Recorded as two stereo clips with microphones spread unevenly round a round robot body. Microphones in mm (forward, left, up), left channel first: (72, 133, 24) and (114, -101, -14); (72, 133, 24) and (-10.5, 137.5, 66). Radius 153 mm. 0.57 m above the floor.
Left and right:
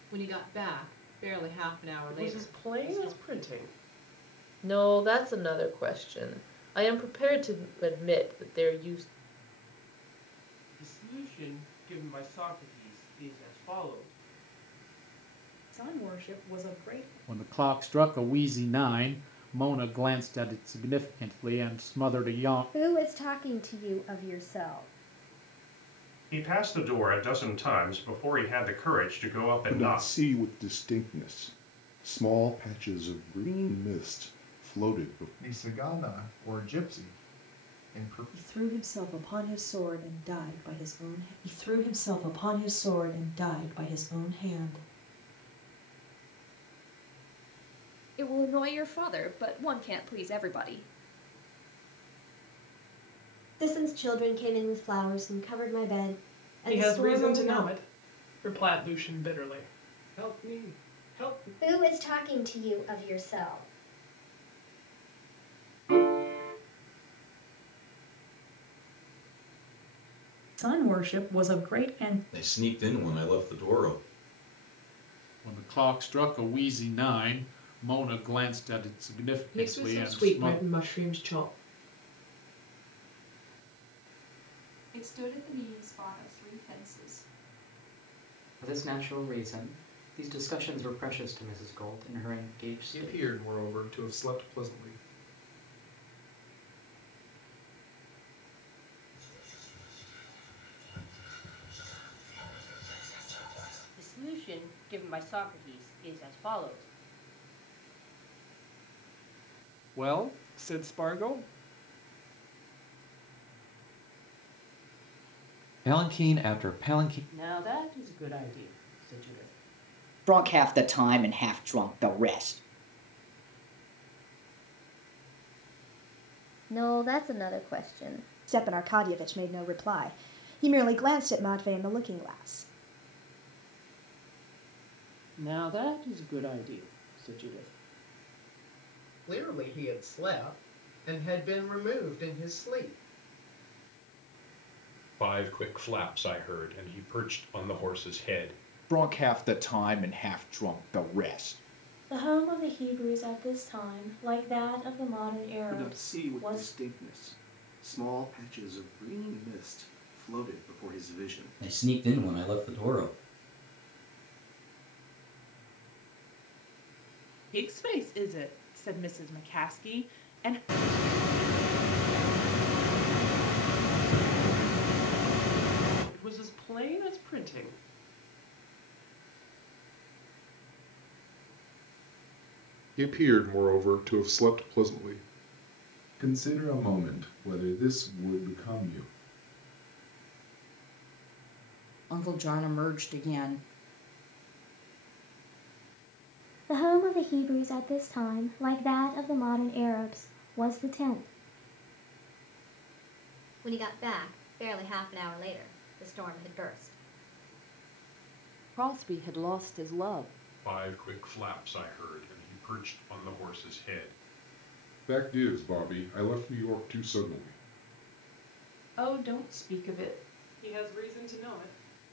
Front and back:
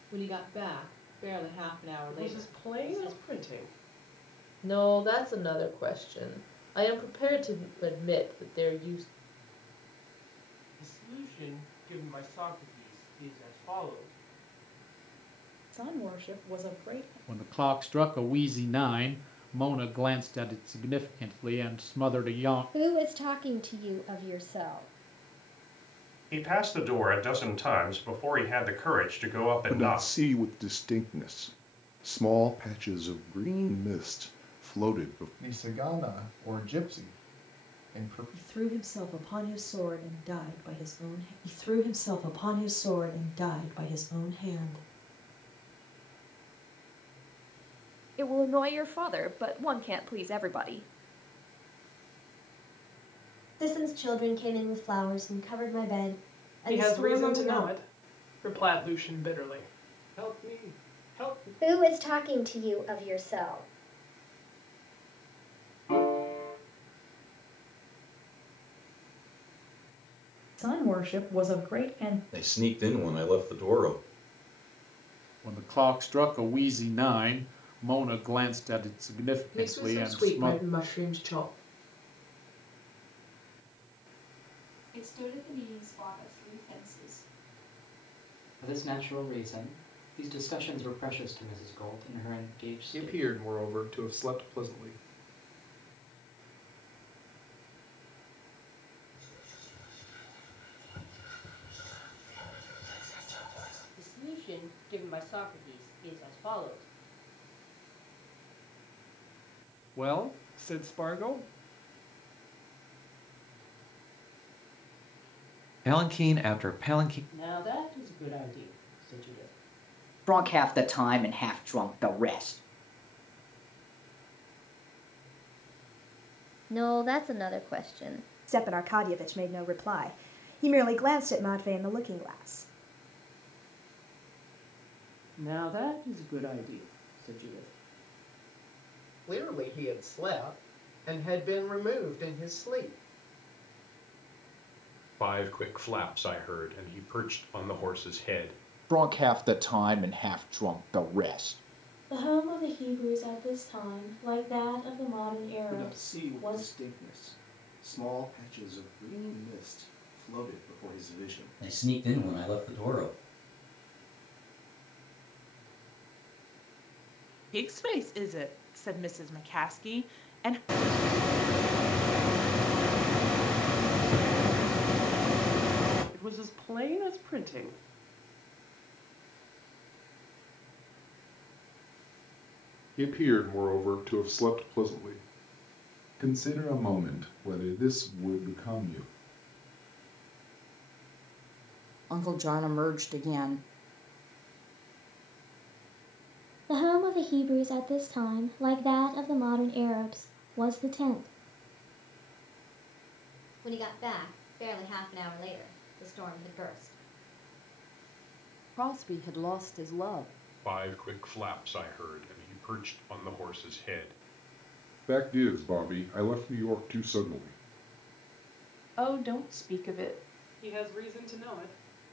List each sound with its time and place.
0.1 s a woman speaking: 110° right, 1.0 m
2.1 s a woman speaking: 5° right, 2.5 m
4.6 s a woman speaking: 5° left, 2.0 m
10.8 s a man speaking: 45° left, 5 m
15.7 s a woman speaking: 150° left, 1.3 m
17.3 s a man speaking: 45° right, 0.6 m
22.7 s a woman speaking: 175° right, 0.8 m
26.3 s a man speaking: 85° left, 3.5 m
29.7 s a man speaking: 45° left, 0.7 m
35.4 s a man speaking: 160° left, 1.4 m
38.3 s a woman speaking: 30° right, 1.4 m
41.4 s a woman speaking: 30° left, 4 m
48.2 s a woman speaking: 75° left, 0.9 m
53.6 s a woman speaking: 35° left, 5 m
56.7 s a woman speaking: 45° left, 3 m
60.2 s a man speaking: 55° left, 1.9 m
61.6 s a woman speaking: 95° left, 3 m
65.9 s a piano: 35° right, 2.0 m
70.6 s a woman speaking: 85° right, 1.1 m
72.3 s a man speaking: 100° left, 2.5 m
75.4 s a man speaking: 105° left, 1.3 m
79.5 s a woman speaking: 40° left, 6 m
84.9 s a woman speaking: 5° right, 4.5 m
88.6 s a man speaking: 5° right, 4 m
92.9 s a man speaking: 85° left, 2 m
99.2 s whispering: 55° left, 2.5 m
104.0 s a man speaking: 10° left, 3 m
110.0 s a man speaking: straight ahead, 1.2 m
115.8 s a man speaking: 30° left, 1.1 m
117.3 s a woman speaking: straight ahead, 3.5 m
120.3 s a man speaking: 40° right, 1.0 m
126.7 s a woman speaking: 15° left, 0.6 m
128.5 s a woman speaking: 95° right, 0.6 m
135.4 s a woman speaking: 100° right, 1.0 m
139.3 s a woman speaking: 55° left, 6 m
145.2 s a man speaking: 40° left, 2 m
148.9 s a man speaking: 140° left, 0.6 m
152.1 s a woman speaking: straight ahead, 3.5 m
155.7 s a man speaking: 15° left, 4.5 m
161.6 s a man speaking: 15° right, 3.5 m
167.5 s a woman speaking: 50° left, 1.1 m
170.7 s a hiss: 70° left, 2.5 m
176.1 s a woman speaking: 95° left, 1.6 m
183.0 s a man speaking: 50° right, 1.1 m
186.2 s a man speaking: 60° left, 5 m
192.1 s a woman speaking: 115° left, 1.0 m
196.7 s a woman speaking: 170° right, 0.8 m
203.6 s a woman speaking: 5° right, 1.9 m
208.8 s a woman speaking: 5° right, 0.9 m
210.7 s a man speaking: 85° left, 2.5 m
215.1 s a man speaking: 90° left, 1.2 m
219.0 s a woman speaking: 70° left, 3 m
220.6 s a woman speaking: 80° left, 5 m